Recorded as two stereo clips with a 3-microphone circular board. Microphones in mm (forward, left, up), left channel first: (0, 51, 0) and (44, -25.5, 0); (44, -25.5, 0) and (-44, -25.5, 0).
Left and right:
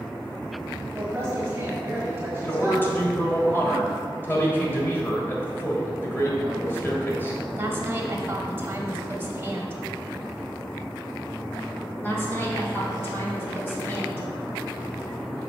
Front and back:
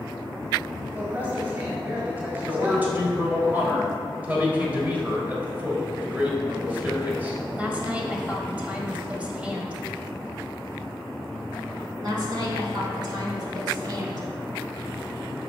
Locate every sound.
0.9 s a woman speaking: 115° right, 1.5 m
2.4 s a man speaking: 140° left, 1.5 m
7.5 s a woman speaking: 110° right, 1.2 m
12.0 s a woman speaking: 175° left, 2.0 m